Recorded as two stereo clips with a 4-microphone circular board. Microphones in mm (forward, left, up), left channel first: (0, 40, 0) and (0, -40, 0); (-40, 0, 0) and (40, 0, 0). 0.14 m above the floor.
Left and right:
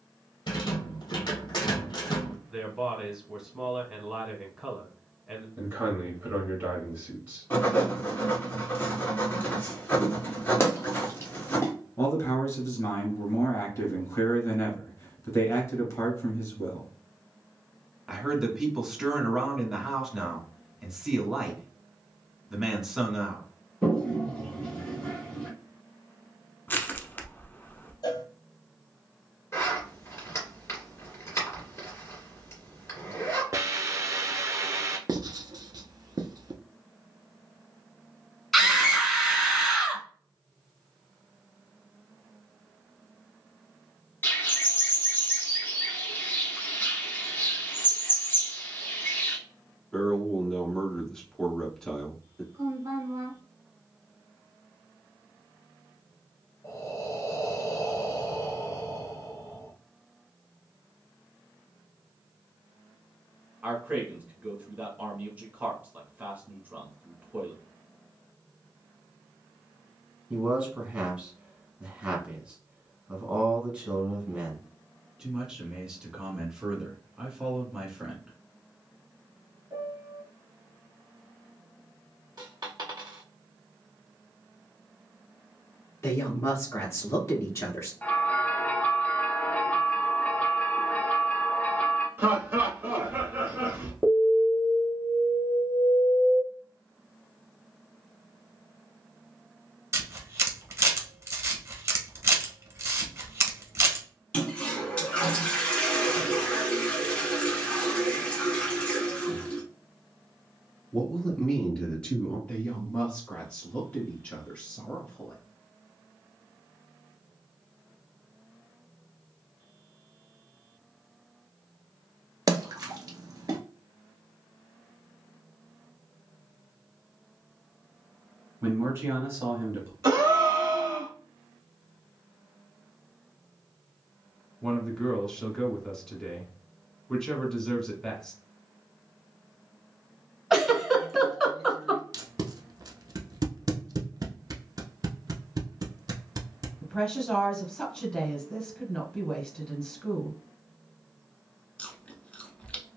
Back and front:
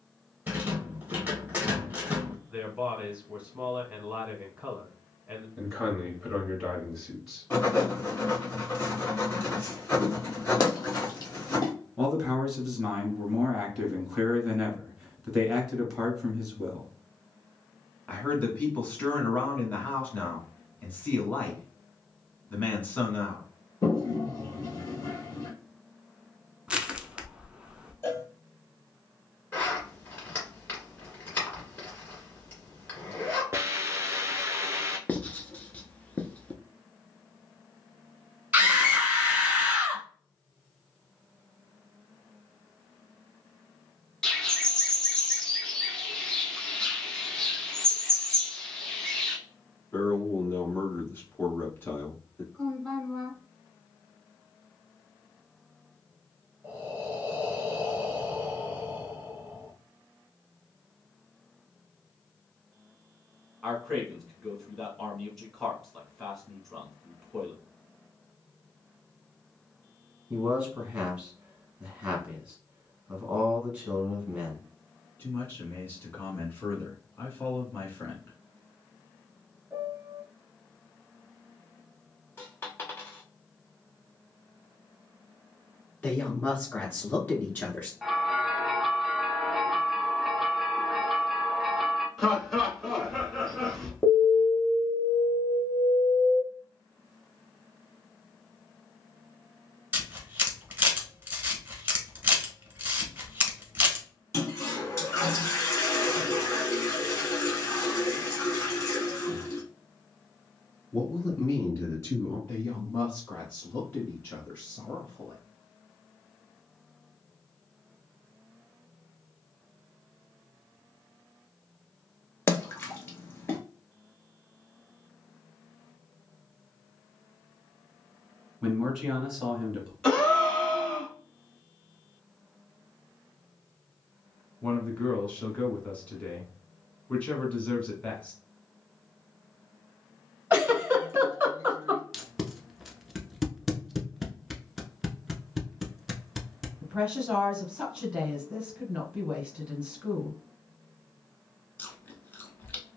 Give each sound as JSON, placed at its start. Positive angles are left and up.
{"t": 0.5, "sound": "a rattle", "azimuth_deg": 70, "distance_m": 0.9}
{"t": 2.5, "sound": "a man speaking", "azimuth_deg": -25, "distance_m": 1.2}
{"t": 5.6, "sound": "a man speaking", "azimuth_deg": -85, "distance_m": 1.7}
{"t": 7.5, "sound": "writing", "azimuth_deg": 130, "distance_m": 1.7}
{"t": 10.6, "sound": "a splash", "azimuth_deg": 145, "distance_m": 1.0}
{"t": 12.0, "sound": "a man speaking", "azimuth_deg": 80, "distance_m": 1.5}
{"t": 18.1, "sound": "a man speaking", "azimuth_deg": -160, "distance_m": 1.1}
{"t": 23.8, "sound": "a toilet flushing", "azimuth_deg": 160, "distance_m": 1.7}
{"t": 26.7, "sound": "crushing", "azimuth_deg": 60, "distance_m": 0.6}
{"t": 28.0, "sound": "a cowbell", "azimuth_deg": 120, "distance_m": 0.6}
{"t": 29.5, "sound": "a zipper", "azimuth_deg": 125, "distance_m": 2.0}
{"t": 33.5, "sound": "a hiss", "azimuth_deg": -50, "distance_m": 0.5}
{"t": 35.1, "sound": "writing", "azimuth_deg": -110, "distance_m": 0.6}
{"t": 38.5, "sound": "a scream", "azimuth_deg": 5, "distance_m": 1.4}
{"t": 44.2, "sound": "a bird", "azimuth_deg": 110, "distance_m": 0.8}
{"t": 49.9, "sound": "a man speaking", "azimuth_deg": 165, "distance_m": 1.4}
{"t": 52.5, "sound": "a woman speaking", "azimuth_deg": -90, "distance_m": 1.6}
{"t": 56.6, "sound": "breathing", "azimuth_deg": 60, "distance_m": 0.8}
{"t": 63.6, "sound": "a man speaking", "azimuth_deg": -95, "distance_m": 1.5}
{"t": 70.3, "sound": "a man speaking", "azimuth_deg": -45, "distance_m": 1.5}
{"t": 75.2, "sound": "a man speaking", "azimuth_deg": -160, "distance_m": 1.4}
{"t": 79.7, "sound": "a piano", "azimuth_deg": -70, "distance_m": 1.7}
{"t": 82.4, "sound": "a dropped coin", "azimuth_deg": -120, "distance_m": 1.2}
{"t": 86.0, "sound": "a woman speaking", "azimuth_deg": 120, "distance_m": 1.6}
{"t": 88.0, "sound": "a bell", "azimuth_deg": 85, "distance_m": 0.6}
{"t": 92.2, "sound": "laughter", "azimuth_deg": -90, "distance_m": 1.5}
{"t": 94.0, "sound": "an alarm", "azimuth_deg": -140, "distance_m": 0.8}
{"t": 99.9, "sound": "a camera shutter", "azimuth_deg": -55, "distance_m": 0.9}
{"t": 104.3, "sound": "a toilet flushing", "azimuth_deg": 155, "distance_m": 1.4}
{"t": 110.9, "sound": "a man speaking", "azimuth_deg": 160, "distance_m": 1.3}
{"t": 112.5, "sound": "a woman speaking", "azimuth_deg": 140, "distance_m": 1.2}
{"t": 122.5, "sound": "a splash", "azimuth_deg": -120, "distance_m": 0.9}
{"t": 128.6, "sound": "a man speaking", "azimuth_deg": -75, "distance_m": 1.4}
{"t": 130.0, "sound": "a gasp", "azimuth_deg": -105, "distance_m": 1.1}
{"t": 134.6, "sound": "a man speaking", "azimuth_deg": 155, "distance_m": 1.0}
{"t": 140.5, "sound": "a giggle", "azimuth_deg": -10, "distance_m": 1.2}
{"t": 142.1, "sound": "tape being pulled", "azimuth_deg": -85, "distance_m": 0.6}
{"t": 146.8, "sound": "a woman speaking", "azimuth_deg": 35, "distance_m": 1.2}
{"t": 151.8, "sound": "chewing", "azimuth_deg": 145, "distance_m": 0.7}